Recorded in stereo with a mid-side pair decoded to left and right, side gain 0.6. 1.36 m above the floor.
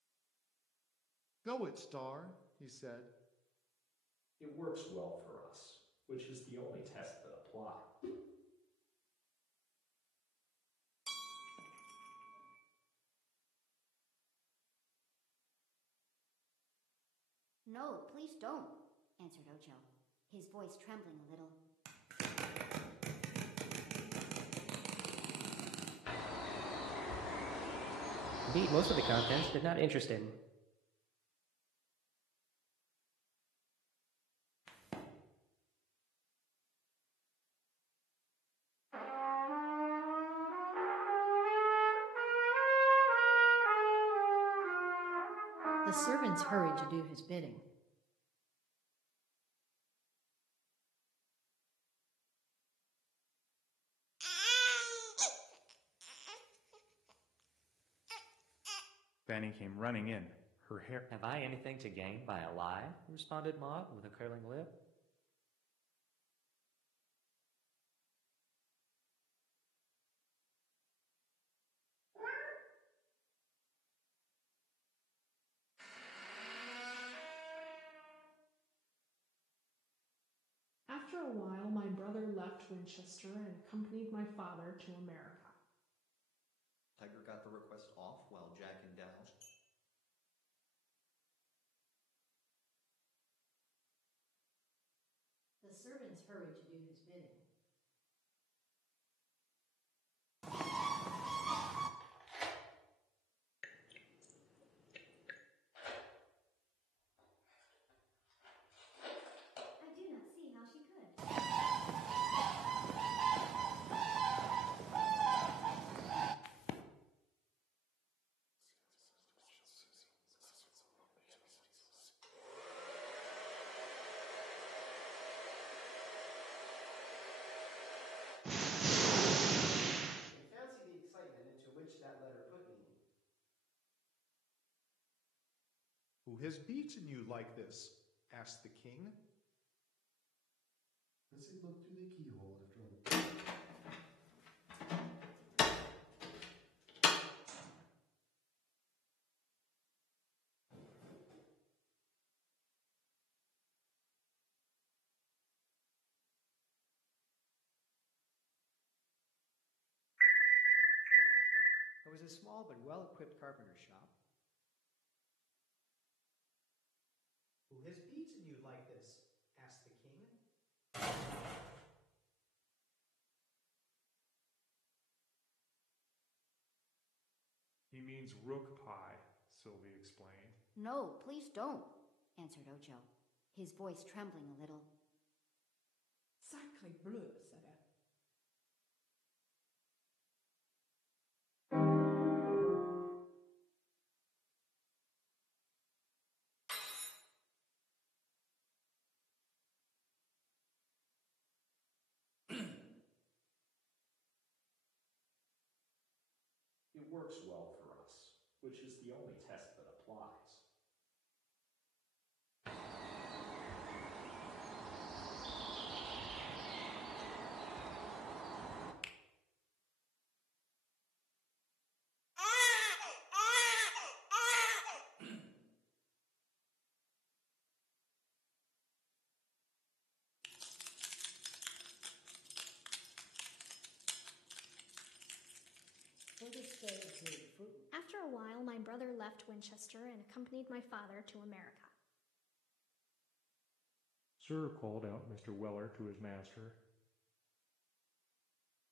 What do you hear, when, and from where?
1.4 s a man speaking: straight ahead, 0.9 m
4.4 s a man speaking: 35° left, 4 m
8.0 s a whoosh: 70° left, 3 m
11.1 s a bell: 15° right, 1.2 m
17.7 s a woman speaking: 60° right, 0.9 m
21.9 s a zipper: 55° right, 1.0 m
26.1 s a bird: 50° left, 2.5 m
28.5 s a man speaking: 65° right, 0.6 m
34.7 s a crack: 20° right, 1.6 m
38.9 s a trumpet: 20° right, 2 m
45.9 s a woman speaking: 35° right, 0.8 m
54.2 s a baby crying: 15° right, 0.6 m
59.3 s a man speaking: 40° left, 0.5 m
61.1 s a man speaking: 55° right, 0.6 m
72.2 s a cat meowing: 30° right, 3.5 m
75.8 s a squeak: 5° right, 1.3 m
80.9 s a woman speaking: 10° right, 1.1 m
87.0 s a man speaking: 70° left, 1.1 m
89.4 s a clink: 70° left, 4.5 m
95.6 s a woman speaking: straight ahead, 3 m
100.4 s a bird: 15° right, 0.9 m
102.0 s tearing paper: 15° right, 1.8 m
103.6 s dripping: 35° left, 0.8 m
105.8 s tearing paper: 65° left, 4 m
109.8 s a woman speaking: 55° left, 3 m
111.2 s a bird: 40° right, 0.6 m
116.5 s a crack: 60° left, 0.6 m
118.6 s whispering: 35° left, 0.9 m
122.2 s a hair dryer: 20° left, 3.5 m
128.4 s an explosion: 30° right, 0.8 m
130.2 s a man speaking: 65° left, 4.5 m
136.3 s a man speaking: 60° left, 0.8 m
141.3 s a man speaking: 60° right, 3 m
143.1 s a door slam: 55° left, 1.1 m
147.5 s a gunshot: 45° right, 1.3 m
150.7 s crumpling: 40° left, 4 m
160.2 s an alarm: straight ahead, 3 m
162.1 s a man speaking: 55° left, 0.9 m
167.7 s a man speaking: 10° left, 4.5 m
170.9 s an explosion: 5° left, 4.5 m
177.9 s a man speaking: 10° left, 1.0 m
180.8 s a woman speaking: 30° left, 0.8 m
186.4 s a woman speaking: 20° left, 1.5 m
191.7 s a piano: 20° left, 2.5 m
196.7 s cutlery clinking: 20° left, 5 m
202.5 s throat clearing: 15° right, 1.0 m
206.9 s a man speaking: 55° right, 2.5 m
212.7 s a bird: 30° right, 1.1 m
219.0 s a finger snap: 30° left, 0.6 m
222.4 s a baby crying: 15° left, 0.7 m
225.2 s throat clearing: 70° right, 1.4 m
230.4 s keys jangling: 15° left, 0.8 m
236.4 s a man speaking: 25° left, 1.4 m
237.9 s a woman speaking: 50° left, 0.6 m
244.4 s a man speaking: 20° left, 0.6 m